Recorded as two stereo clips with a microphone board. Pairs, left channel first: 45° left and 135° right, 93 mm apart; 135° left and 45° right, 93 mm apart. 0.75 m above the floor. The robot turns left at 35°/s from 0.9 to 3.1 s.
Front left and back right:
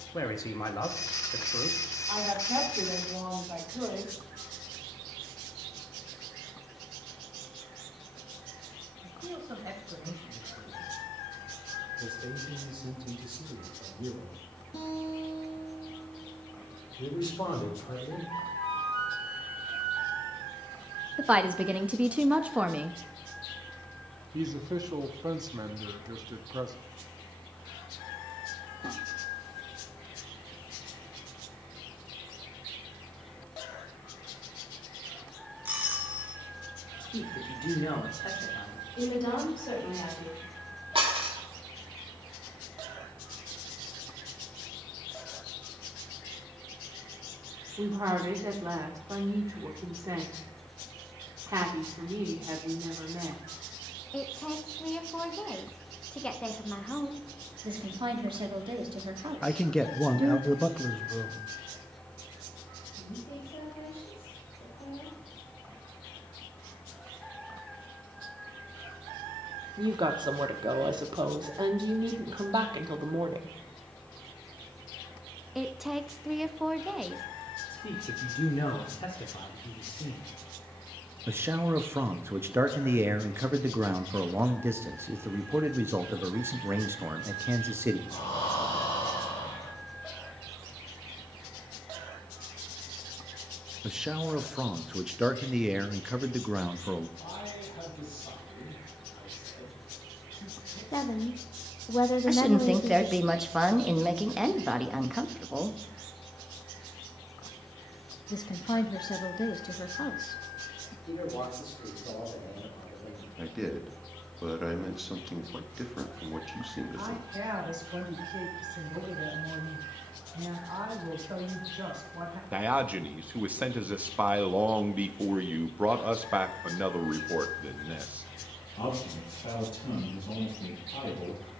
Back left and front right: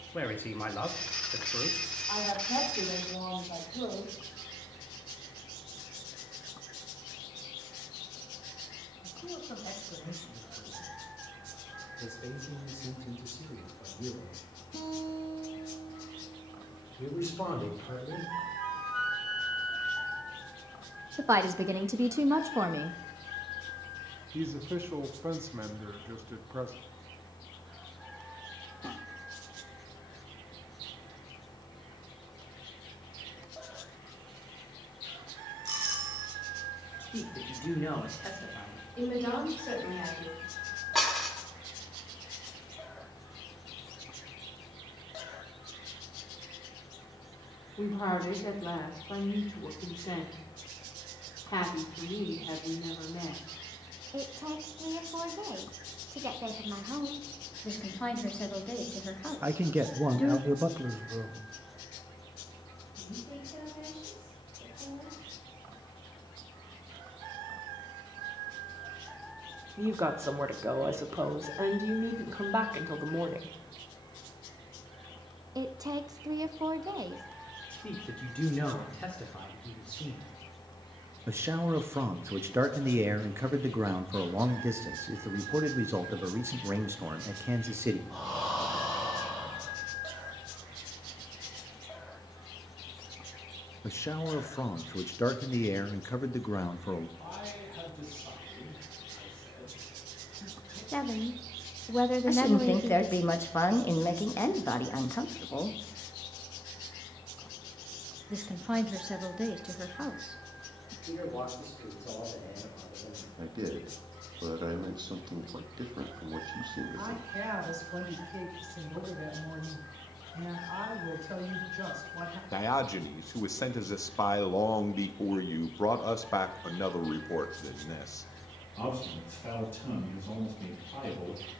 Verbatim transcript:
Where is he, my love? The truth? I have kept it as long as I could. I feel some explanation is crazy. His agent sent him to Syria a year ago. He responded partly. The fight is beginning to be too much for me. He's official fence mender just at present. Speak that you do know and testify. Et Madame, certainly I do. We parted at last by mutual consent. Happy for me had we never met. It takes three or four days to get there from my home. This can find her several days to her house. I can get one out of the butler's room. Do you think so, Precious? You've got somewhere to go, I suppose, and you needn't come back until the morning. It takes three or four days. Speak if you do know and testify he was seen. A shower of frogs which darkened the air and covered the ground for a long distance is the reported result of a recent rainstorm at Kansas City. A shower of frogs which darkened the air and covered the ground for a... I have decided, I said... Seven. Whether the I shouldn't think there'd be much fun in making anybody uncomfortable. This can find her several days to her house. Peter walked the streets all day and I did, but I meant something quite different from what you seem to think. I had a splendid cake to send over that morning, and I will tell you just what happened. Diogenes, who was sent as a spy long before you, brought us back another report than this. Obstinate's foul tongue has almost made pliable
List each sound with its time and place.
0.1 s a man speaking: 75° left, 0.9 m; by 1.8 s 45° left, 0.9 m
2.1 s a woman speaking: 175° right, 2 m; by 4.1 s 150° left, 2 m
9.0 s a man speaking: 170° left, 3.5 m
12.0 s a man speaking: 165° right, 1.9 m
14.7 s a guitar: 90° left, 3.5 m
17.0 s a man speaking: 80° left, 2.5 m
18.3 s a flute: 45° left, 4 m
21.2 s a woman speaking: 70° right, 0.7 m
24.3 s a man speaking: 105° right, 0.9 m
28.8 s a splash: 70° left, 4 m
35.6 s a doorbell: 75° right, 2 m
37.0 s a man speaking: 70° left, 1.8 m
39.0 s a woman speaking: 60° left, 4.5 m
41.0 s dishes clattering: 140° right, 1.5 m
47.8 s a woman speaking: 175° left, 2 m
54.1 s a woman speaking: 25° right, 1.1 m
57.6 s a woman speaking: 150° right, 1.5 m
59.4 s a man speaking: 30° right, 0.6 m
63.0 s a woman speaking: 50° left, 4.5 m
69.8 s a woman speaking: 105° right, 1.0 m
75.5 s a woman speaking: 50° right, 0.6 m
77.7 s a man speaking: 60° left, 1.5 m
81.3 s a man speaking: 90° right, 0.7 m
88.1 s breathing: 45° left, 5 m
93.8 s a man speaking: 145° left, 0.6 m
97.2 s a man speaking: 60° left, 6 m
100.9 s a woman speaking: 65° left, 0.7 m
102.3 s a woman speaking: 145° left, 0.7 m
108.3 s a woman speaking: 30° left, 0.7 m
111.1 s a man speaking: 75° left, 5 m
113.4 s a man speaking: 50° right, 1.0 m
117.0 s a woman speaking: 100° right, 2.5 m
122.5 s a man speaking: 160° left, 0.6 m
128.8 s a man speaking: 65° left, 6 m